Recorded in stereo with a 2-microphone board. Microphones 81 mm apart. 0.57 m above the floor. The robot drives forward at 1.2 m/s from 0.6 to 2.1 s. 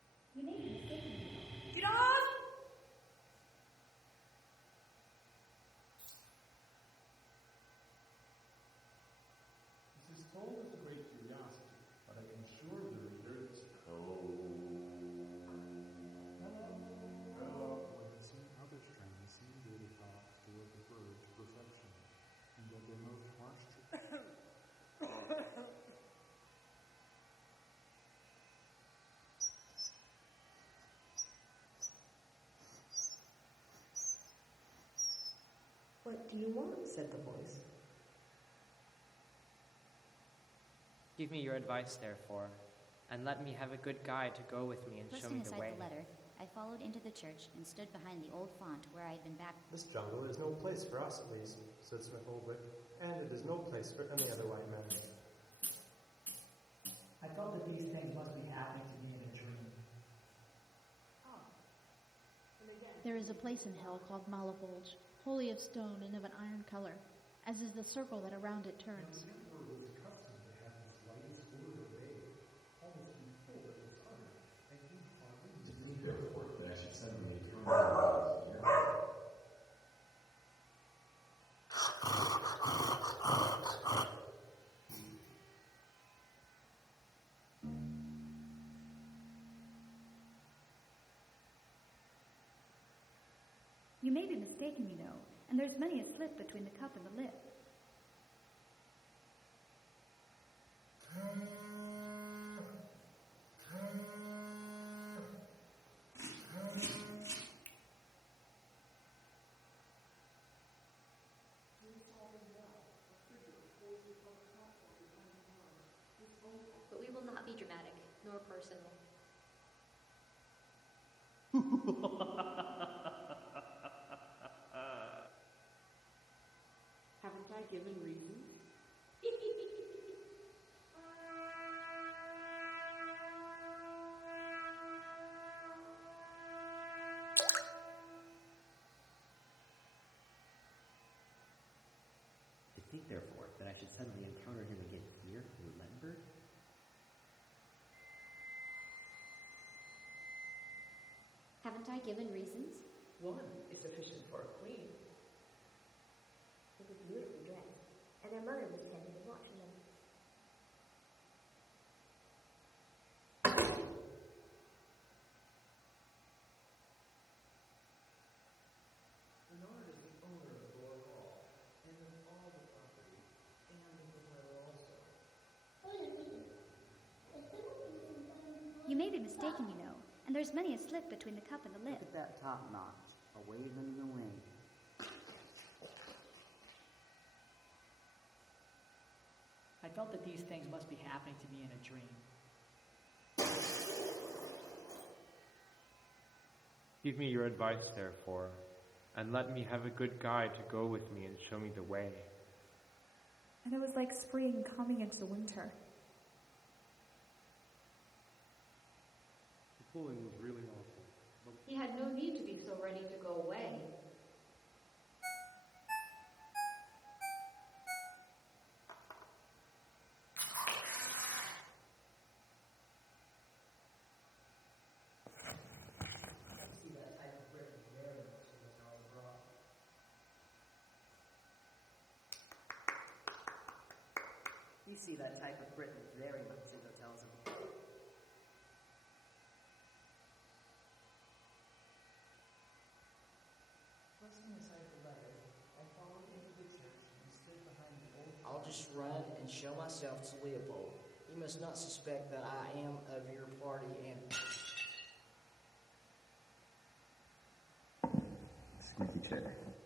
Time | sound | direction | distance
0.3 | a woman speaking | 15° right (ahead or behind) | 2.5 m
1.7 | a shout | 40° left (ahead or behind) | 2 m
6.0 | keys jangling | 85° right | 7 m
9.9 | a man speaking | 70° right (ahead or behind) | 2.5 m
13.7 | singing | 45° left (ahead or behind) | 1.8 m
17.9 | a man speaking | 45° left (ahead or behind) | 1.5 m
23.9 | a cough | 35° left (ahead or behind) | 0.8 m
29.4 | dishes clattering | 50° right (ahead or behind) | 0.6 m
36.0 | a woman speaking | 40° right (ahead or behind) | 1.8 m
41.2 | a man speaking | 10° left (ahead or behind) | 0.6 m
45.1 | a woman speaking | centre (ahead or behind) | 0.6 m
49.7 | a man speaking | 55° right (ahead or behind) | 1.6 m
54.2 | a dropped coin | 20° left (ahead or behind) | 2 m
57.2 | a man speaking | 50° right (ahead or behind) | 5 m
61.2 | a woman speaking | 60° right (ahead or behind) | 2 m
63.0 | a woman speaking | 10° right (ahead or behind) | 0.6 m
68.9 | a man speaking | 35° right (ahead or behind) | 3 m
75.6 | a man speaking | 65° left (ahead or behind) | 5.5 m
77.7 | a shout | 40° left (ahead or behind) | 1.6 m
81.7 | breathing | 60° left (ahead or behind) | 0.8 m
84.9 | a clunk | 60° left (ahead or behind) | 4 m
87.6 | a piano | 80° right | 2.5 m
94.0 | a woman speaking | 20° right (ahead or behind) | 0.9 m
101.0 | a phone buzzing | 60° right (ahead or behind) | 2 m
106.2 | a bird | 40° left (ahead or behind) | 4.5 m
107.7 | a finger snap | 20° left (ahead or behind) | 1.0 m
111.8 | a woman speaking | 30° right (ahead or behind) | 7 m
116.9 | a woman speaking | 5° right (ahead or behind) | 1.6 m
121.5 | laughter | 10° left (ahead or behind) | 0.6 m
127.2 | a woman speaking | 20° right (ahead or behind) | 1.1 m
129.2 | a giggle | 10° left (ahead or behind) | 6.5 m
130.9 | a trumpet | 30° right (ahead or behind) | 4 m
137.4 | dripping | 30° left (ahead or behind) | 0.5 m
142.8 | a man speaking | 30° left (ahead or behind) | 0.9 m
147.9 | a flute | 25° right (ahead or behind) | 1.7 m
151.6 | a woman speaking | 5° right (ahead or behind) | 1.0 m
153.2 | a woman speaking | 15° left (ahead or behind) | 2.5 m
156.8 | a woman speaking | 25° right (ahead or behind) | 1.9 m
163.4 | a door slam | 30° right (ahead or behind) | 1.4 m
169.5 | a man speaking | 65° left (ahead or behind) | 2 m
175.8 | a child speaking | 80° left | 2.5 m
178.9 | a woman speaking | 10° left (ahead or behind) | 0.7 m
181.9 | a man speaking | 45° right (ahead or behind) | 0.9 m
185.0 | running footsteps | 50° left (ahead or behind) | 5 m
189.8 | a man speaking | 5° left (ahead or behind) | 1.1 m
193.4 | breaking glass | 50° left (ahead or behind) | 6.5 m
197.0 | a man speaking | 15° right (ahead or behind) | 0.6 m
203.7 | a woman speaking | 30° right (ahead or behind) | 0.8 m
209.8 | a man speaking | 15° right (ahead or behind) | 0.8 m
211.7 | a woman speaking | 15° right (ahead or behind) | 2.0 m
215.2 | a ringtone | 5° left (ahead or behind) | 0.9 m
218.9 | a running tap | 50° left (ahead or behind) | 0.9 m
220.4 | a camera shutter | 25° left (ahead or behind) | 4 m
225.3 | scissors | 30° left (ahead or behind) | 0.7 m
226.6 | a man speaking | 70° right (ahead or behind) | 7 m
232.3 | a clap | 35° left (ahead or behind) | 1.1 m
234.9 | a man speaking | 35° left (ahead or behind) | 1.5 m
237.5 | a snare drum | 10° left (ahead or behind) | 4 m
244.2 | a woman speaking | 50° left (ahead or behind) | 3.5 m
248.4 | a man speaking | 5° left (ahead or behind) | 1.6 m
254.3 | dishes clattering | 10° left (ahead or behind) | 1.8 m
258.0 | a squeak | 40° left (ahead or behind) | 0.6 m